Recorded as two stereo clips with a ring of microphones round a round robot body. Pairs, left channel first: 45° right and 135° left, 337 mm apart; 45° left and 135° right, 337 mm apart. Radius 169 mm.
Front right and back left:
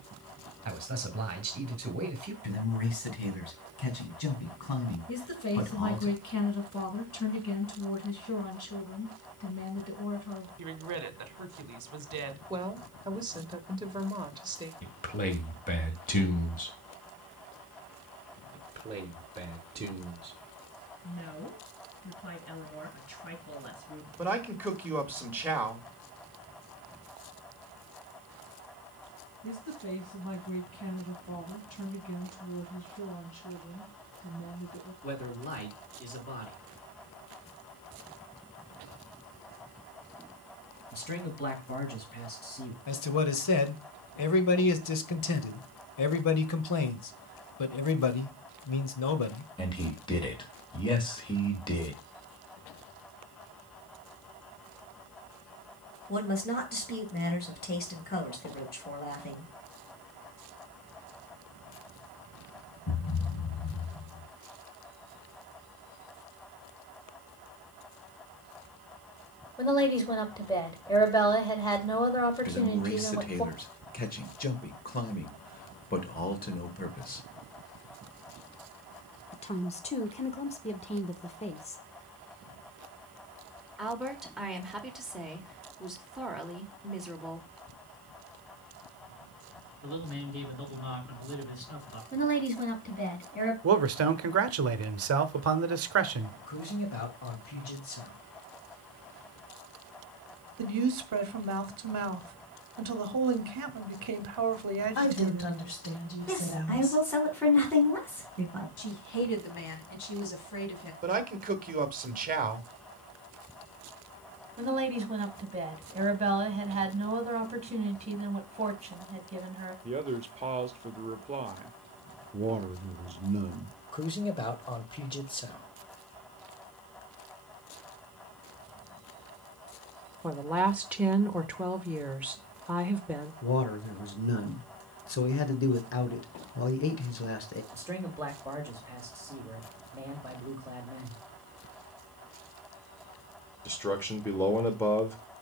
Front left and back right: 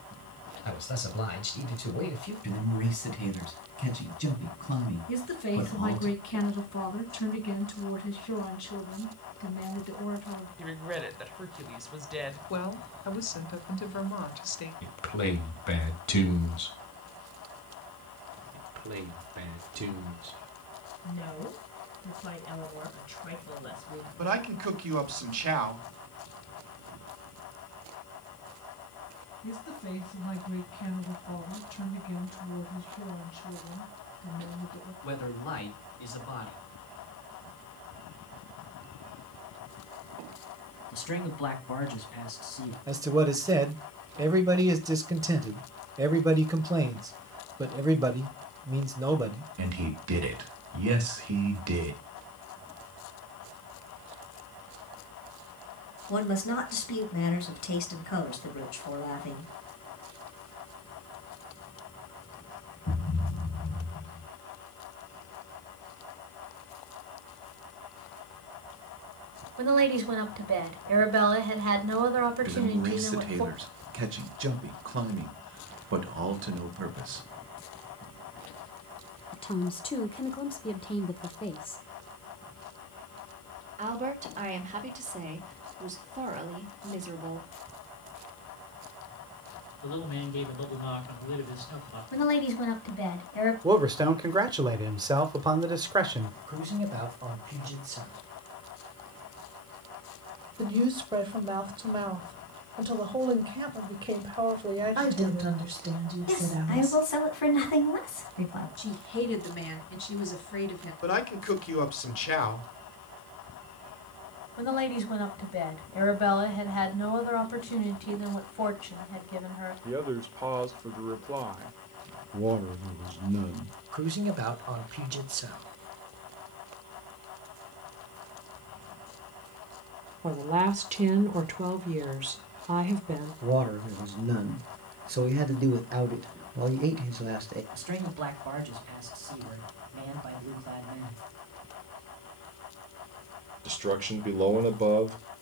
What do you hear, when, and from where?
0.7 s a man speaking: 80° left, 1.7 m
2.4 s a man speaking: 20° right, 3.5 m
5.1 s a woman speaking: 5° left, 4.5 m
10.6 s a woman speaking: 135° left, 1.2 m
12.5 s a woman speaking: 60° left, 1.1 m
14.8 s a man speaking: 20° left, 2.5 m
18.5 s a man speaking: 160° right, 1.3 m
21.0 s a woman speaking: straight ahead, 4.5 m
24.2 s a man speaking: 140° right, 1.6 m
29.4 s a woman speaking: straight ahead, 3.5 m
35.0 s a man speaking: 20° left, 4.5 m
40.9 s a man speaking: 20° left, 3.5 m
42.9 s a man speaking: 55° right, 1.3 m
49.6 s a man speaking: 115° right, 1.7 m
56.1 s a woman speaking: 15° left, 2 m
62.9 s a thud: 10° right, 1.4 m
69.6 s a woman speaking: 120° right, 2 m
72.5 s a man speaking: 100° right, 1.4 m
79.3 s a woman speaking: 5° right, 0.8 m
83.8 s a woman speaking: 140° right, 1.5 m
89.8 s a man speaking: 5° left, 5 m
92.1 s a woman speaking: 20° left, 2.5 m
93.6 s a man speaking: 150° left, 1.0 m
96.5 s a man speaking: 70° right, 2.5 m
100.6 s a woman speaking: 155° left, 1.1 m
105.0 s a woman speaking: 75° right, 3 m
106.3 s a woman speaking: 40° left, 3.5 m
108.8 s a woman speaking: 10° right, 2.5 m
111.0 s a man speaking: 80° left, 1.3 m
114.6 s a woman speaking: 65° left, 2 m
119.8 s a man speaking: 165° left, 0.8 m
122.3 s a man speaking: 175° right, 0.8 m
123.9 s a man speaking: 115° right, 1.1 m
130.2 s a woman speaking: 145° right, 0.8 m
133.4 s a man speaking: 80° right, 1.2 m
137.7 s a man speaking: 145° right, 1.7 m
143.7 s a man speaking: 115° right, 1.4 m